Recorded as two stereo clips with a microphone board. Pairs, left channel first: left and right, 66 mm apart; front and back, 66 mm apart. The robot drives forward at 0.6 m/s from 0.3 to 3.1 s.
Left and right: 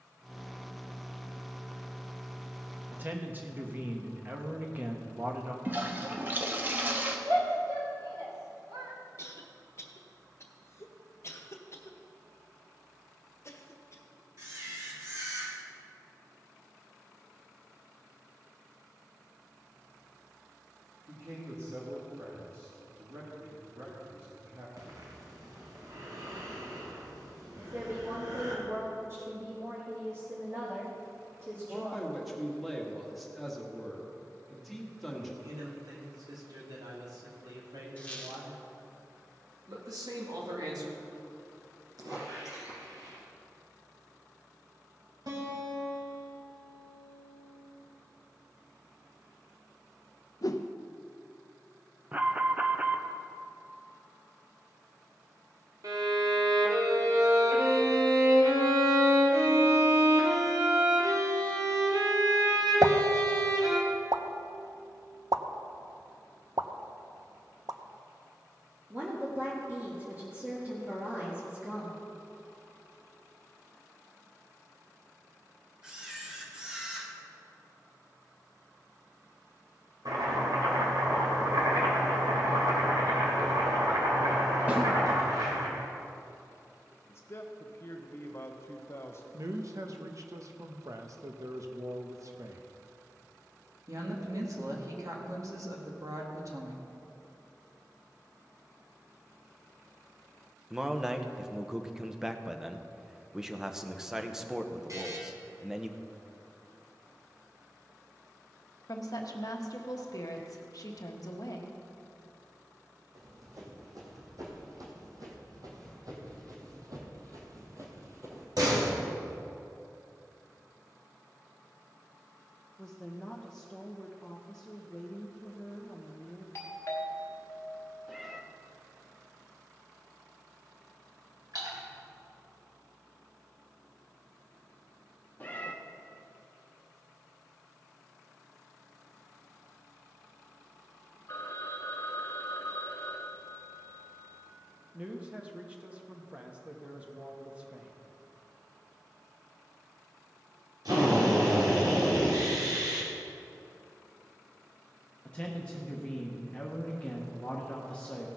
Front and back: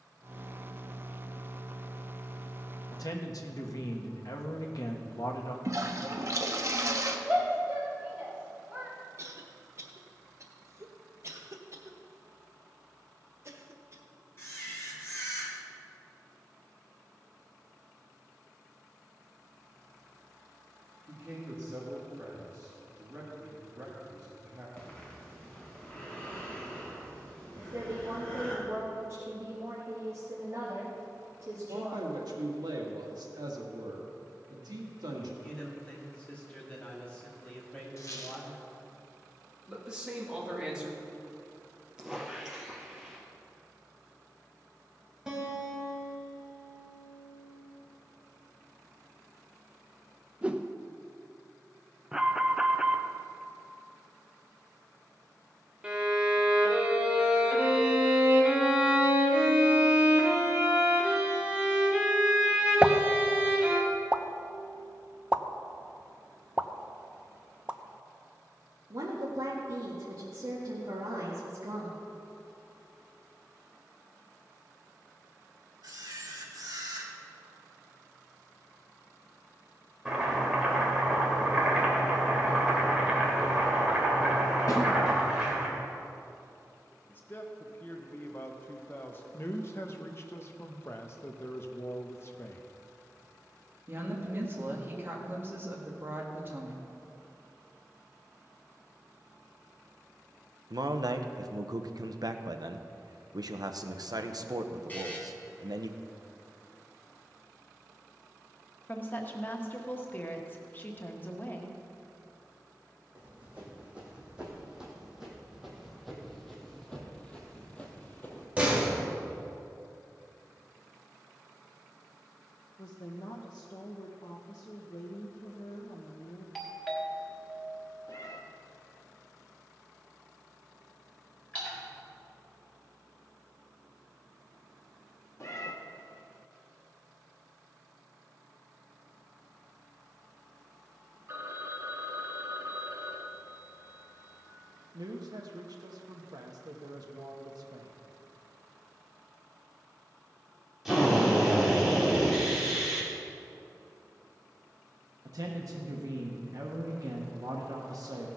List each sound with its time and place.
2.9 s a man speaking: 25° right, 1.4 m; by 5.5 s 30° right, 1.3 m
5.7 s a toilet flushing: 145° right, 1.0 m
7.3 s a shout: 110° right, 4 m
9.2 s a cough: 135° left, 1.2 m
14.4 s a camera shutter: 50° right, 3 m
21.1 s a man speaking: 120° right, 2 m
24.8 s breathing: 65° right, 3 m
27.6 s a woman speaking: 135° right, 2 m
31.7 s a man speaking: straight behind, 1.8 m
35.4 s a man speaking: 70° right, 2.5 m
38.0 s a squeak: 25° left, 1.2 m
39.7 s a man speaking: 100° right, 2.5 m
42.0 s a squeak: 100° right, 4 m
45.3 s a guitar: 100° right, 3.5 m
50.4 s a whoosh: 110° left, 0.6 m
52.1 s an alarm: 115° right, 0.7 m
55.8 s a violin: 105° right, 1.8 m
62.8 s a pop: 105° right, 0.6 m
68.9 s a woman speaking: 155° right, 1.7 m
75.8 s a camera shutter: 170° right, 1.8 m
80.0 s chopping: 100° right, 3 m
84.7 s a snare drum: 25° right, 2 m
87.1 s a man speaking: 50° left, 0.9 m
89.3 s a man speaking: 50° right, 1.0 m
93.9 s a woman speaking: 125° right, 1.9 m
100.7 s a man speaking: 170° right, 0.8 m
104.9 s a buzzer: 65° right, 2.5 m
108.9 s a woman speaking: 60° left, 1.2 m
113.2 s running footsteps: 110° right, 3.5 m; by 118.5 s 55° right, 2 m
118.6 s a door slam: 110° right, 2 m
122.8 s a woman speaking: 5° left, 1.1 m
126.5 s a doorbell: 85° left, 1.4 m
128.1 s a cat meowing: straight ahead, 0.8 m
131.5 s a splash: 70° right, 4 m
135.4 s a cat meowing: 30° left, 0.9 m
141.3 s a phone ringing: 135° left, 1.0 m
144.9 s a man speaking: 160° right, 1.2 m
150.8 s a drill: 95° right, 3 m
155.2 s a man speaking: 160° left, 1.1 m